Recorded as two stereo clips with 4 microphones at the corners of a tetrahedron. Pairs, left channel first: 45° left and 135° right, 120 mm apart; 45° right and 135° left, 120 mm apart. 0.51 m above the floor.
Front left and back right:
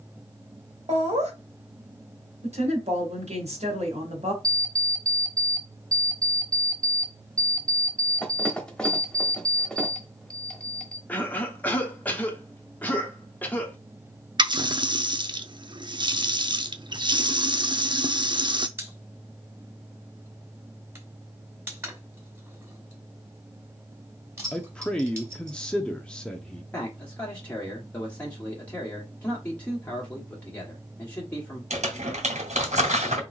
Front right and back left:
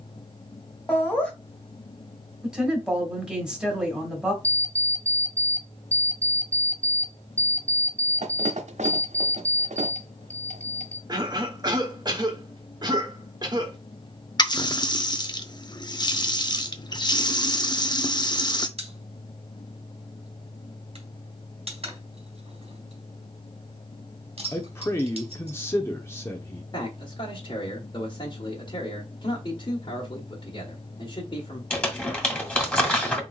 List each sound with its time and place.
0.9 s laughter: 125° right, 2 m
2.4 s a woman speaking: 145° right, 2.5 m
4.4 s an alarm clock: 130° left, 1.0 m
11.1 s a cough: 110° left, 1.2 m
14.4 s a running tap: 90° right, 0.6 m
18.8 s a pop: 160° left, 2 m
24.5 s a man speaking: 25° right, 0.7 m
26.7 s a man speaking: 25° right, 1.6 m
31.7 s crumpling: 130° right, 2 m